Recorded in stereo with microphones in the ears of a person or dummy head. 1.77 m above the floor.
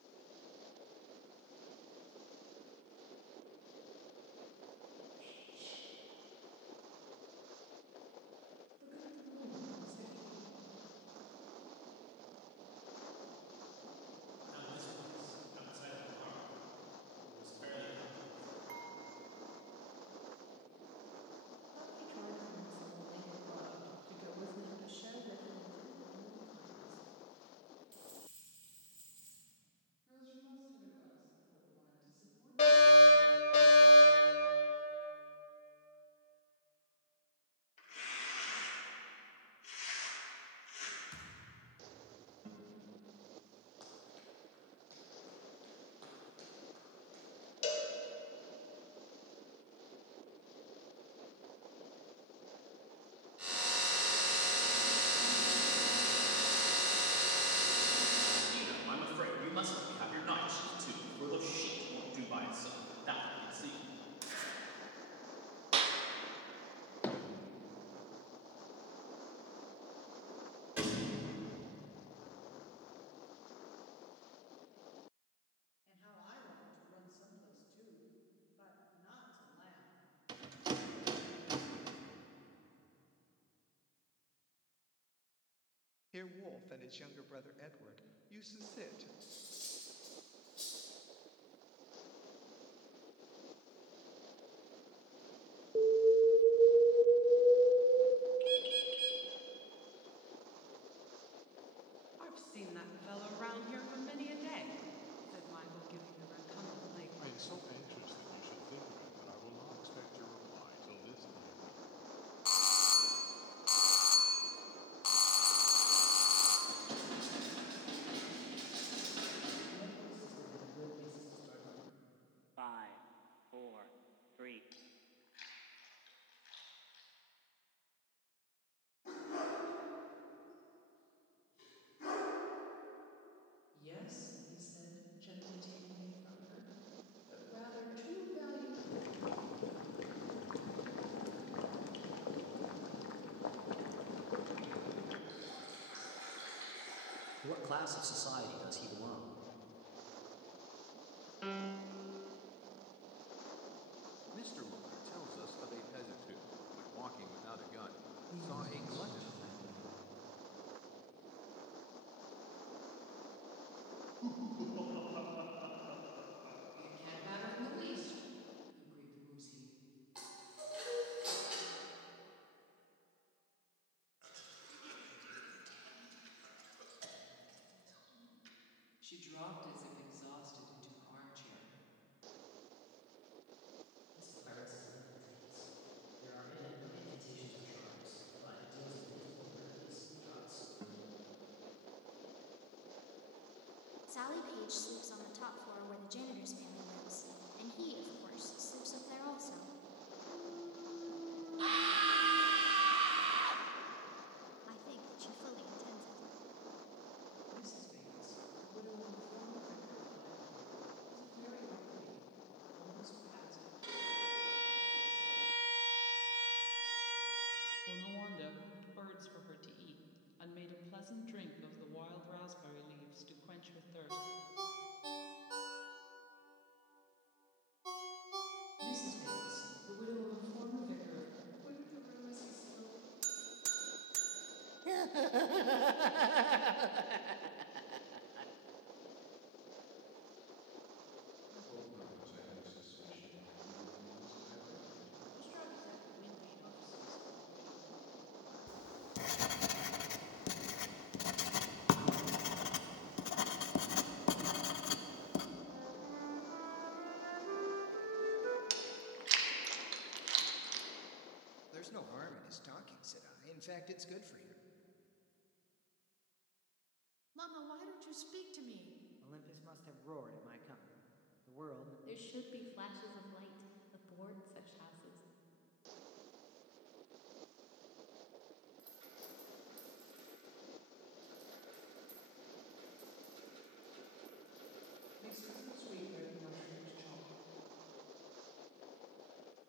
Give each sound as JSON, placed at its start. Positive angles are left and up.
{"t": 5.2, "sound": "whispering", "side_deg": -85, "distance_m": 3.0}
{"t": 8.8, "sound": "a woman speaking", "side_deg": -70, "distance_m": 4.5}
{"t": 14.5, "sound": "a man speaking", "side_deg": -75, "distance_m": 2.5}
{"t": 18.7, "sound": "dishes clattering", "side_deg": -50, "distance_m": 1.4}
{"t": 21.8, "sound": "a woman speaking", "side_deg": -35, "distance_m": 1.8}
{"t": 27.9, "sound": "keys jangling", "side_deg": -35, "distance_m": 3.5}
{"t": 30.1, "sound": "a woman speaking", "side_deg": 0, "distance_m": 5.0}
{"t": 32.6, "sound": "a fire alarm", "side_deg": 40, "distance_m": 4.5}
{"t": 37.8, "sound": "tearing paper", "side_deg": 40, "distance_m": 2.5}
{"t": 41.1, "sound": "a thud", "side_deg": 55, "distance_m": 3.5}
{"t": 42.5, "sound": "a guitar", "side_deg": -35, "distance_m": 2.5}
{"t": 43.8, "sound": "running footsteps", "side_deg": 0, "distance_m": 4.5}
{"t": 47.6, "sound": "a cowbell", "side_deg": 40, "distance_m": 1.9}
{"t": 53.4, "sound": "a drill", "side_deg": -10, "distance_m": 4.0}
{"t": 58.5, "sound": "a man speaking", "side_deg": -60, "distance_m": 2.5}
{"t": 64.2, "sound": "a zipper", "side_deg": -75, "distance_m": 2.0}
{"t": 65.7, "sound": "a clap", "side_deg": -40, "distance_m": 0.9}
{"t": 67.0, "sound": "hammering", "side_deg": 5, "distance_m": 0.6}
{"t": 70.8, "sound": "a thud", "side_deg": -5, "distance_m": 2.5}
{"t": 75.9, "sound": "a woman speaking", "side_deg": 40, "distance_m": 3.0}
{"t": 80.3, "sound": "a rattle", "side_deg": -30, "distance_m": 0.7}
{"t": 86.1, "sound": "a woman speaking", "side_deg": 5, "distance_m": 0.6}
{"t": 89.2, "sound": "cutlery clinking", "side_deg": 5, "distance_m": 4.5}
{"t": 95.8, "sound": "an alarm", "side_deg": -15, "distance_m": 1.3}
{"t": 98.4, "sound": "a bird", "side_deg": -50, "distance_m": 0.7}
{"t": 102.2, "sound": "a woman speaking", "side_deg": 10, "distance_m": 1.3}
{"t": 107.2, "sound": "a man speaking", "side_deg": 20, "distance_m": 0.7}
{"t": 112.5, "sound": "a doorbell", "side_deg": 30, "distance_m": 0.5}
{"t": 116.7, "sound": "dishes clattering", "side_deg": -30, "distance_m": 2.0}
{"t": 119.7, "sound": "a man speaking", "side_deg": 25, "distance_m": 1.5}
{"t": 122.6, "sound": "a man speaking", "side_deg": -55, "distance_m": 0.5}
{"t": 124.7, "sound": "chewing", "side_deg": 60, "distance_m": 3.0}
{"t": 129.1, "sound": "a dog barking", "side_deg": 50, "distance_m": 3.5}
{"t": 133.7, "sound": "a woman speaking", "side_deg": 25, "distance_m": 4.5}
{"t": 138.8, "sound": "boiling", "side_deg": 85, "distance_m": 0.6}
{"t": 145.3, "sound": "a running tap", "side_deg": -20, "distance_m": 3.5}
{"t": 147.4, "sound": "a man speaking", "side_deg": -55, "distance_m": 1.1}
{"t": 151.4, "sound": "a piano", "side_deg": 0, "distance_m": 0.5}
{"t": 154.3, "sound": "a man speaking", "side_deg": 10, "distance_m": 0.6}
{"t": 158.3, "sound": "a man speaking", "side_deg": -10, "distance_m": 2.5}
{"t": 164.2, "sound": "laughter", "side_deg": -20, "distance_m": 3.0}
{"t": 166.8, "sound": "a woman speaking", "side_deg": -35, "distance_m": 5.0}
{"t": 170.2, "sound": "a chime", "side_deg": -10, "distance_m": 4.0}
{"t": 174.2, "sound": "a cough", "side_deg": -90, "distance_m": 1.9}
{"t": 179.0, "sound": "a woman speaking", "side_deg": 60, "distance_m": 3.0}
{"t": 184.2, "sound": "a man speaking", "side_deg": 65, "distance_m": 2.0}
{"t": 190.8, "sound": "a guitar", "side_deg": -20, "distance_m": 0.8}
{"t": 194.1, "sound": "a woman speaking", "side_deg": 60, "distance_m": 0.9}
{"t": 200.2, "sound": "a clunk", "side_deg": 0, "distance_m": 1.0}
{"t": 201.6, "sound": "a scream", "side_deg": -35, "distance_m": 1.2}
{"t": 204.7, "sound": "a woman speaking", "side_deg": 75, "distance_m": 0.6}
{"t": 207.5, "sound": "a woman speaking", "side_deg": 45, "distance_m": 3.0}
{"t": 213.8, "sound": "a violin", "side_deg": -25, "distance_m": 2.5}
{"t": 217.9, "sound": "a woman speaking", "side_deg": 45, "distance_m": 1.2}
{"t": 224.1, "sound": "a ringtone", "side_deg": -25, "distance_m": 1.3}
{"t": 228.8, "sound": "a woman speaking", "side_deg": -35, "distance_m": 2.5}
{"t": 231.4, "sound": "a woman speaking", "side_deg": 70, "distance_m": 3.0}
{"t": 233.2, "sound": "a buzzer", "side_deg": -60, "distance_m": 0.6}
{"t": 234.8, "sound": "laughter", "side_deg": -65, "distance_m": 0.6}
{"t": 241.5, "sound": "a man speaking", "side_deg": 5, "distance_m": 4.5}
{"t": 245.3, "sound": "a man speaking", "side_deg": 45, "distance_m": 1.6}
{"t": 248.7, "sound": "writing", "side_deg": 70, "distance_m": 0.5}
{"t": 255.7, "sound": "a flute", "side_deg": -55, "distance_m": 0.9}
{"t": 258.7, "sound": "chewing", "side_deg": -80, "distance_m": 1.0}
{"t": 261.7, "sound": "a man speaking", "side_deg": 60, "distance_m": 0.8}
{"t": 267.4, "sound": "a woman speaking", "side_deg": -80, "distance_m": 1.0}
{"t": 269.2, "sound": "a man speaking", "side_deg": -15, "distance_m": 0.9}
{"t": 272.1, "sound": "a woman speaking", "side_deg": 45, "distance_m": 1.1}
{"t": 278.8, "sound": "a rattle", "side_deg": -35, "distance_m": 2.0}
{"t": 285.2, "sound": "a woman speaking", "side_deg": -15, "distance_m": 4.0}